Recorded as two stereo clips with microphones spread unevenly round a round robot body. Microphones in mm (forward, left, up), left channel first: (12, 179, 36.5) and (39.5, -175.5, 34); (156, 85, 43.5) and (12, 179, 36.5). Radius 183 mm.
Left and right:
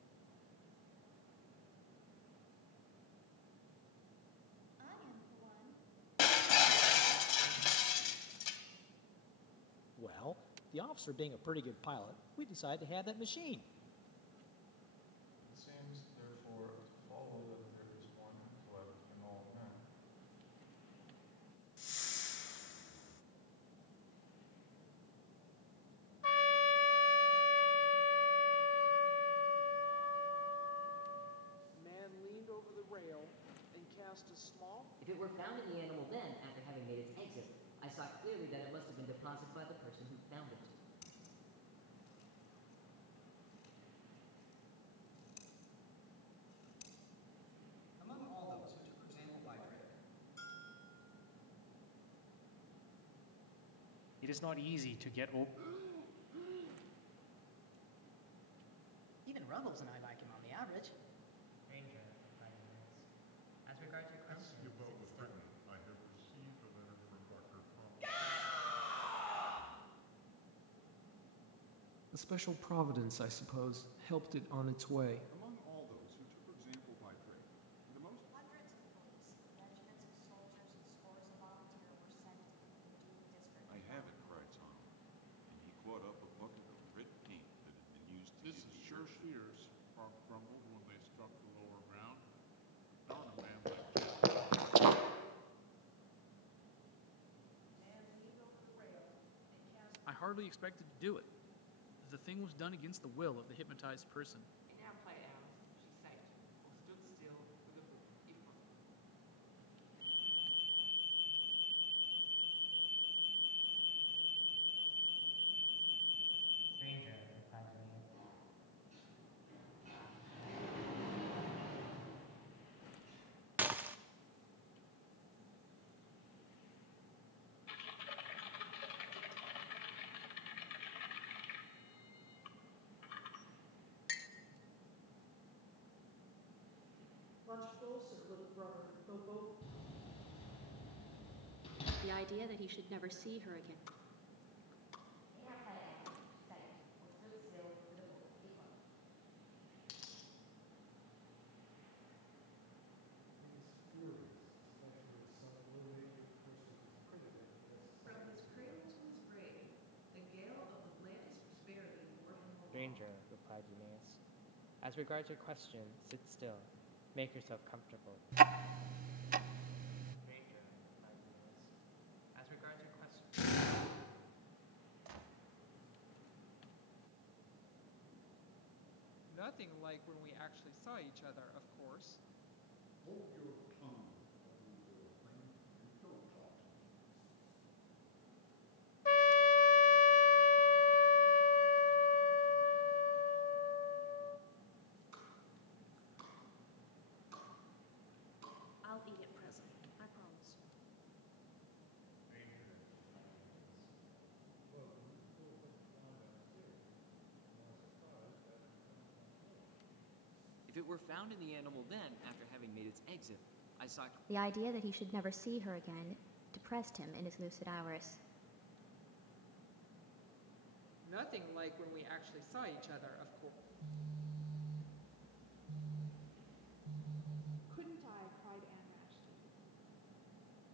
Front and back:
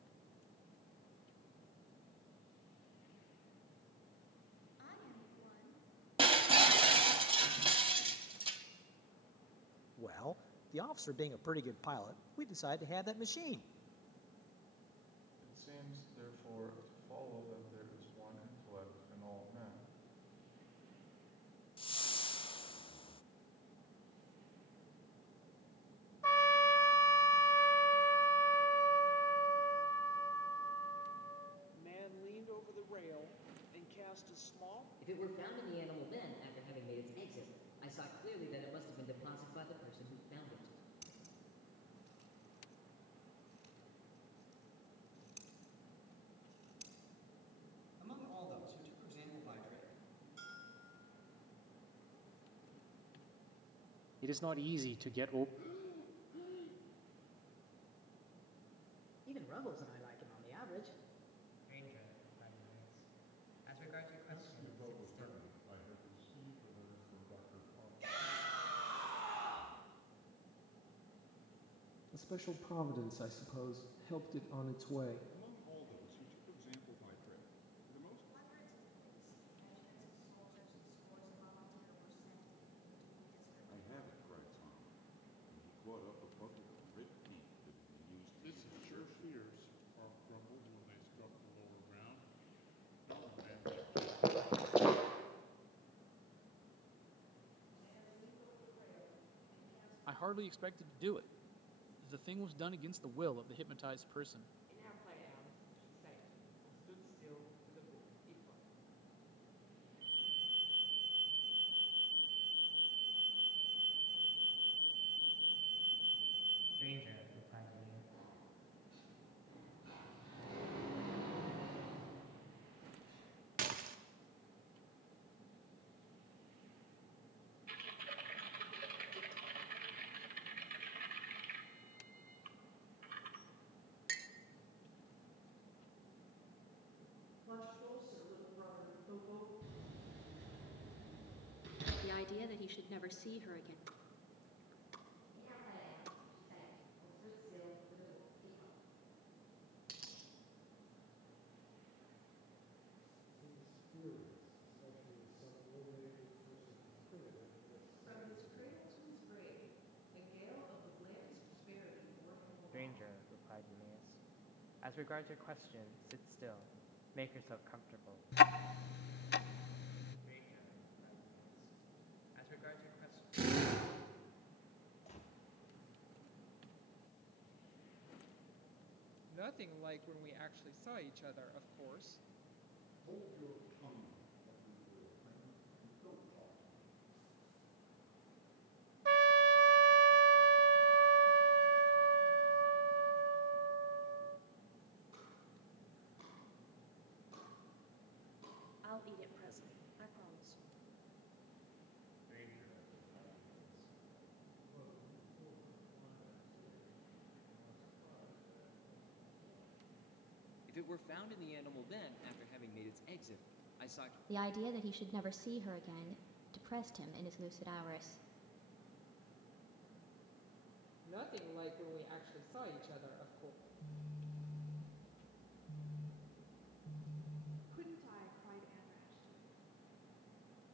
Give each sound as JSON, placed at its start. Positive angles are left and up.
{"t": 4.8, "sound": "a woman speaking", "azimuth_deg": -20, "distance_m": 3.5}
{"t": 6.2, "sound": "breaking glass", "azimuth_deg": 85, "distance_m": 2.0}
{"t": 10.0, "sound": "a man speaking", "azimuth_deg": 25, "distance_m": 0.7}
{"t": 15.4, "sound": "a man speaking", "azimuth_deg": 95, "distance_m": 4.0}
{"t": 21.8, "sound": "a whoosh", "azimuth_deg": 35, "distance_m": 0.5}
{"t": 26.2, "sound": "a trumpet", "azimuth_deg": 40, "distance_m": 2.0}
{"t": 31.7, "sound": "a woman speaking", "azimuth_deg": 15, "distance_m": 1.6}
{"t": 35.0, "sound": "a man speaking", "azimuth_deg": -35, "distance_m": 2.5}
{"t": 41.0, "sound": "scissors", "azimuth_deg": 95, "distance_m": 5.5}
{"t": 48.0, "sound": "a man speaking", "azimuth_deg": 100, "distance_m": 7.5}
{"t": 50.4, "sound": "a bell", "azimuth_deg": 175, "distance_m": 3.0}
{"t": 54.2, "sound": "a man speaking", "azimuth_deg": 80, "distance_m": 1.2}
{"t": 55.6, "sound": "breathing", "azimuth_deg": -50, "distance_m": 1.7}
{"t": 59.3, "sound": "a man speaking", "azimuth_deg": -120, "distance_m": 1.7}
{"t": 61.7, "sound": "a man speaking", "azimuth_deg": -35, "distance_m": 4.5}
{"t": 64.3, "sound": "a man speaking", "azimuth_deg": -135, "distance_m": 3.0}
{"t": 68.0, "sound": "a shout", "azimuth_deg": 180, "distance_m": 4.0}
{"t": 72.1, "sound": "a man speaking", "azimuth_deg": -100, "distance_m": 0.8}
{"t": 75.3, "sound": "a man speaking", "azimuth_deg": -50, "distance_m": 1.4}
{"t": 78.3, "sound": "a woman speaking", "azimuth_deg": -65, "distance_m": 6.5}
{"t": 83.7, "sound": "a man speaking", "azimuth_deg": -105, "distance_m": 1.6}
{"t": 88.4, "sound": "a man speaking", "azimuth_deg": -60, "distance_m": 1.6}
{"t": 93.1, "sound": "running footsteps", "azimuth_deg": -165, "distance_m": 3.0}
{"t": 97.7, "sound": "a woman speaking", "azimuth_deg": -110, "distance_m": 5.0}
{"t": 100.1, "sound": "a man speaking", "azimuth_deg": 110, "distance_m": 0.5}
{"t": 104.7, "sound": "a woman speaking", "azimuth_deg": -125, "distance_m": 3.0}
{"t": 110.0, "sound": "an alarm", "azimuth_deg": -165, "distance_m": 6.5}
{"t": 116.8, "sound": "a man speaking", "azimuth_deg": 120, "distance_m": 4.0}
{"t": 118.1, "sound": "a sliding door", "azimuth_deg": -160, "distance_m": 9.5}
{"t": 123.6, "sound": "dishes clattering", "azimuth_deg": -170, "distance_m": 0.5}
{"t": 127.7, "sound": "typing on a keyboard", "azimuth_deg": 110, "distance_m": 1.9}
{"t": 134.1, "sound": "a clink", "azimuth_deg": 155, "distance_m": 0.8}
{"t": 137.5, "sound": "a woman speaking", "azimuth_deg": -165, "distance_m": 3.5}
{"t": 139.6, "sound": "a door slam", "azimuth_deg": 170, "distance_m": 4.5}
{"t": 142.0, "sound": "a woman speaking", "azimuth_deg": -25, "distance_m": 1.7}
{"t": 143.9, "sound": "a pop", "azimuth_deg": 135, "distance_m": 2.0}
{"t": 145.3, "sound": "a woman speaking", "azimuth_deg": -170, "distance_m": 6.0}
{"t": 149.9, "sound": "a dropped coin", "azimuth_deg": 115, "distance_m": 3.5}
{"t": 153.4, "sound": "a man speaking", "azimuth_deg": -110, "distance_m": 3.0}
{"t": 158.1, "sound": "a woman speaking", "azimuth_deg": -150, "distance_m": 7.5}
{"t": 162.7, "sound": "a man speaking", "azimuth_deg": -150, "distance_m": 0.7}
{"t": 168.3, "sound": "ticking", "azimuth_deg": -20, "distance_m": 0.6}
{"t": 170.3, "sound": "a man speaking", "azimuth_deg": -45, "distance_m": 3.5}
{"t": 173.3, "sound": "a drill", "azimuth_deg": 120, "distance_m": 9.5}
{"t": 175.1, "sound": "a gunshot", "azimuth_deg": -85, "distance_m": 1.6}
{"t": 179.3, "sound": "a woman speaking", "azimuth_deg": 135, "distance_m": 0.8}
{"t": 183.0, "sound": "a man speaking", "azimuth_deg": -175, "distance_m": 8.5}
{"t": 189.1, "sound": "a trumpet", "azimuth_deg": 160, "distance_m": 0.6}
{"t": 195.1, "sound": "a pop", "azimuth_deg": -135, "distance_m": 6.5}
{"t": 198.8, "sound": "a woman speaking", "azimuth_deg": 145, "distance_m": 2.0}
{"t": 202.3, "sound": "a man speaking", "azimuth_deg": 130, "distance_m": 9.5}
{"t": 204.7, "sound": "a man speaking", "azimuth_deg": -155, "distance_m": 3.5}
{"t": 210.7, "sound": "a man speaking", "azimuth_deg": -40, "distance_m": 1.1}
{"t": 214.3, "sound": "a woman speaking", "azimuth_deg": -165, "distance_m": 0.9}
{"t": 221.0, "sound": "a woman speaking", "azimuth_deg": -140, "distance_m": 1.5}
{"t": 223.6, "sound": "a phone buzzing", "azimuth_deg": -95, "distance_m": 3.0}
{"t": 227.7, "sound": "a woman speaking", "azimuth_deg": -160, "distance_m": 1.6}